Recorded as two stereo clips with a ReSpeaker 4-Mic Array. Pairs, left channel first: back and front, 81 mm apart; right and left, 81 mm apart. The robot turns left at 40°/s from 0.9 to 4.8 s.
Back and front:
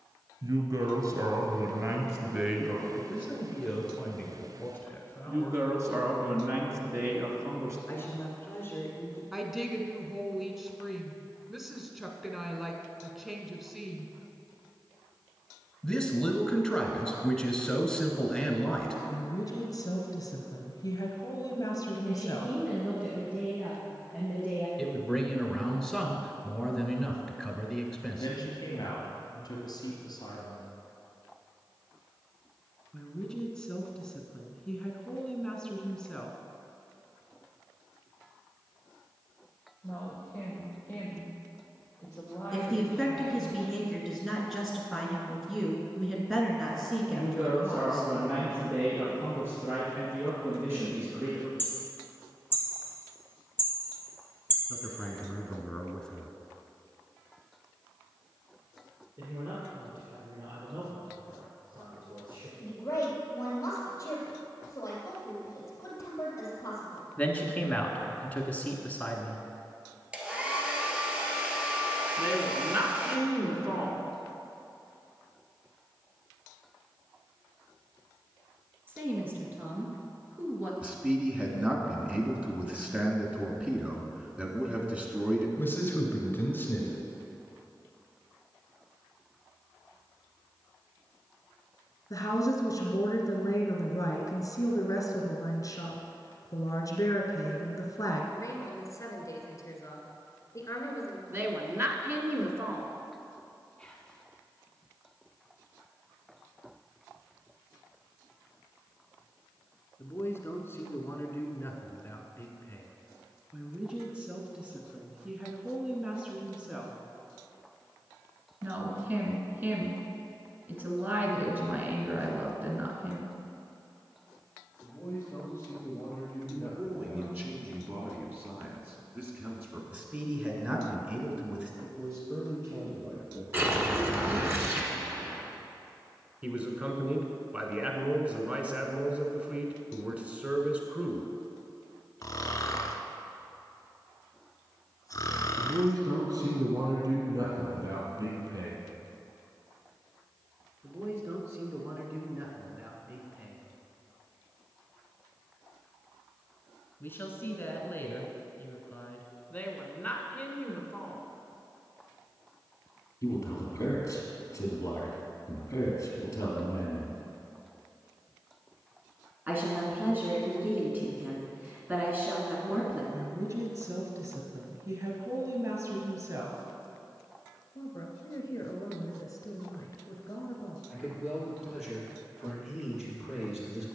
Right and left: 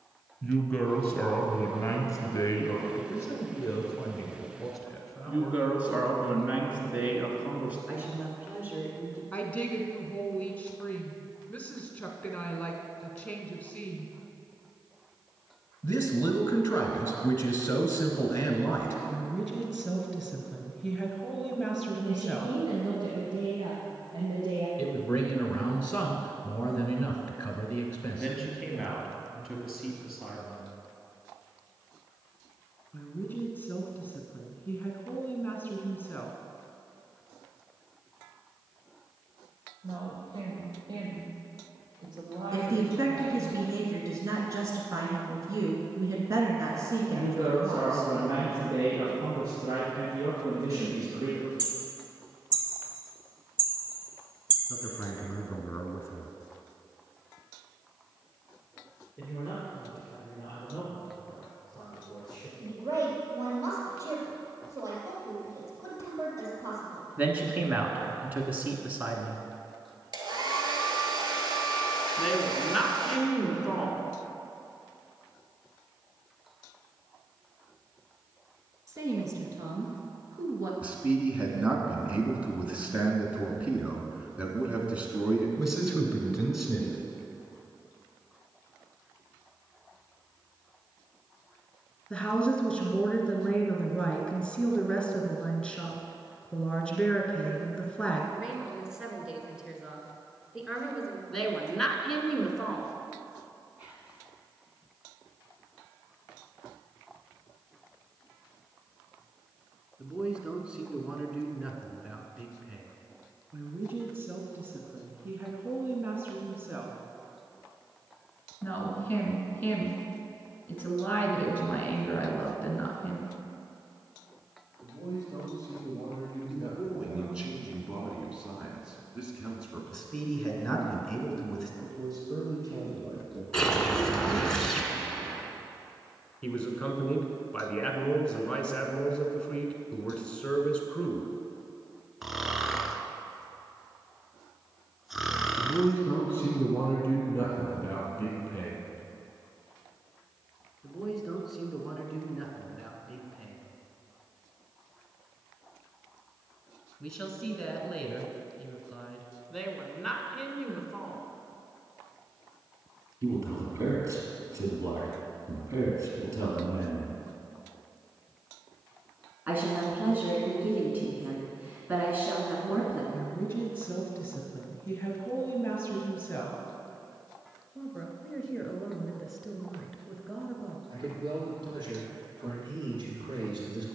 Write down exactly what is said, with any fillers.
You girls are up all night today. Uh, this is gonna be a twenty-minute podcast, huh? You Or girls are up all night today of I shall conversation. have pleasure in the I dig a new hole each spring. Missus Chuck and I like a change of scene. This little contrivance, which is so simple and light, by rigid self discipline, he had wholly mastered And she himself. came and looked at the data, and the data. It would bring in around some more than enough to cover the Then expenses. she came out and took a seat beside me. By rigid self discipline, he had wholly mastered himself. No, Tammy, Tammy, it's a lie. If the effect of his behavior does not justify him with you, we had better not seek You after the girls are up all cause. night today of hunger strike, and your condition is critical. Doctor Frank, can I bring her with me? If you're not qualified, you know how to know. Honest lordship. To be great, one must be cheerful, so I hope you will be as good-tempered as possible. Then she came out and took a seat beside me. There's nothing wrong. Say, Mister Tom, who what? Speedy had not been able to withstand the torpedo that would have destroyed it. Missus Hoopington sniffed. The houses which bordered the lake on the right concealed the rest of the wine shop, the large barricade with the flag. It rained only seven days in Tirzah. The army was in... They were not in uniform. The boys don't seem to want to do nothing without big pay. By rigid self discipline, he had wholly mastered himself. No, him, him. It's a lie that it was my anger I loved and not him. The boys don't seem to want to do nothing. Growing and changing body of science. This counts for. Speedy had not been able to withstand. It was early twilight when he was accompanied by the admirals and vice admirals of the fleet who were to serve as crew. The boys don't seem to want to do nothing without big pay. The boys don't seem to want to do nothing without big pay. We shall see that later, he replied. They were not in uniform. You will tell the parents, said Lark, and the parents will tell the men. I shall have pleasure in repeating to him, but I shall have more pleasure. By rigid self discipline, he had wholly mastered himself. Barbara, we are here alone in the still night, with God above. I could well with pleasure, for an age in praise of this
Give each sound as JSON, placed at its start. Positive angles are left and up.
{"t": 0.4, "sound": "a woman speaking", "azimuth_deg": -25, "distance_m": 1.6}
{"t": 2.9, "sound": "a man speaking", "azimuth_deg": -100, "distance_m": 1.2}
{"t": 5.3, "sound": "a woman speaking", "azimuth_deg": 25, "distance_m": 1.6}
{"t": 7.9, "sound": "a woman speaking", "azimuth_deg": 145, "distance_m": 2.0}
{"t": 9.3, "sound": "a woman speaking", "azimuth_deg": -80, "distance_m": 1.1}
{"t": 15.8, "sound": "a man speaking", "azimuth_deg": -100, "distance_m": 1.1}
{"t": 19.1, "sound": "a woman speaking", "azimuth_deg": 175, "distance_m": 1.8}
{"t": 22.1, "sound": "a woman speaking", "azimuth_deg": 75, "distance_m": 2.5}
{"t": 24.8, "sound": "a man speaking", "azimuth_deg": -90, "distance_m": 1.0}
{"t": 28.2, "sound": "a man speaking", "azimuth_deg": 175, "distance_m": 2.5}
{"t": 32.9, "sound": "a woman speaking", "azimuth_deg": -115, "distance_m": 1.6}
{"t": 39.8, "sound": "a woman speaking", "azimuth_deg": 110, "distance_m": 3.5}
{"t": 42.5, "sound": "a woman speaking", "azimuth_deg": 85, "distance_m": 1.4}
{"t": 47.1, "sound": "a woman speaking", "azimuth_deg": 55, "distance_m": 2.0}
{"t": 51.6, "sound": "hammering", "azimuth_deg": 115, "distance_m": 1.7}
{"t": 54.7, "sound": "a man speaking", "azimuth_deg": -105, "distance_m": 1.1}
{"t": 59.2, "sound": "a man speaking", "azimuth_deg": -5, "distance_m": 2.5}
{"t": 62.6, "sound": "a woman speaking", "azimuth_deg": 125, "distance_m": 3.0}
{"t": 67.2, "sound": "a man speaking", "azimuth_deg": 130, "distance_m": 1.2}
{"t": 70.1, "sound": "a hair dryer", "azimuth_deg": 75, "distance_m": 1.3}
{"t": 72.2, "sound": "a woman speaking", "azimuth_deg": 5, "distance_m": 1.6}
{"t": 78.9, "sound": "a woman speaking", "azimuth_deg": 55, "distance_m": 1.7}
{"t": 80.8, "sound": "a man speaking", "azimuth_deg": 45, "distance_m": 1.3}
{"t": 85.6, "sound": "a man speaking", "azimuth_deg": 175, "distance_m": 1.7}
{"t": 92.1, "sound": "a woman speaking", "azimuth_deg": -170, "distance_m": 1.7}
{"t": 98.3, "sound": "a woman speaking", "azimuth_deg": 165, "distance_m": 1.5}
{"t": 101.3, "sound": "a woman speaking", "azimuth_deg": -10, "distance_m": 1.3}
{"t": 103.8, "sound": "whispering", "azimuth_deg": 110, "distance_m": 1.4}
{"t": 110.0, "sound": "a man speaking", "azimuth_deg": 155, "distance_m": 1.2}
{"t": 113.5, "sound": "a woman speaking", "azimuth_deg": 65, "distance_m": 1.1}
{"t": 118.6, "sound": "a woman speaking", "azimuth_deg": -40, "distance_m": 1.6}
{"t": 124.8, "sound": "a man speaking", "azimuth_deg": 120, "distance_m": 3.0}
{"t": 126.5, "sound": "a man speaking", "azimuth_deg": 25, "distance_m": 1.8}
{"t": 129.9, "sound": "a man speaking", "azimuth_deg": -25, "distance_m": 1.6}
{"t": 131.8, "sound": "a man speaking", "azimuth_deg": 50, "distance_m": 3.5}
{"t": 133.5, "sound": "a whoosh", "azimuth_deg": -15, "distance_m": 1.5}
{"t": 136.4, "sound": "a man speaking", "azimuth_deg": -40, "distance_m": 1.2}
{"t": 142.2, "sound": "snoring", "azimuth_deg": 175, "distance_m": 0.7}
{"t": 145.6, "sound": "a man speaking", "azimuth_deg": -25, "distance_m": 3.0}
{"t": 150.8, "sound": "a man speaking", "azimuth_deg": 0, "distance_m": 1.8}
{"t": 157.0, "sound": "a woman speaking", "azimuth_deg": -165, "distance_m": 1.5}
{"t": 159.5, "sound": "a woman speaking", "azimuth_deg": -175, "distance_m": 1.3}
{"t": 163.2, "sound": "a man speaking", "azimuth_deg": 130, "distance_m": 3.0}
{"t": 169.5, "sound": "a woman speaking", "azimuth_deg": 45, "distance_m": 1.7}
{"t": 173.1, "sound": "a woman speaking", "azimuth_deg": -30, "distance_m": 1.9}
{"t": 177.8, "sound": "a woman speaking", "azimuth_deg": 180, "distance_m": 1.5}
{"t": 180.9, "sound": "a man speaking", "azimuth_deg": 85, "distance_m": 3.5}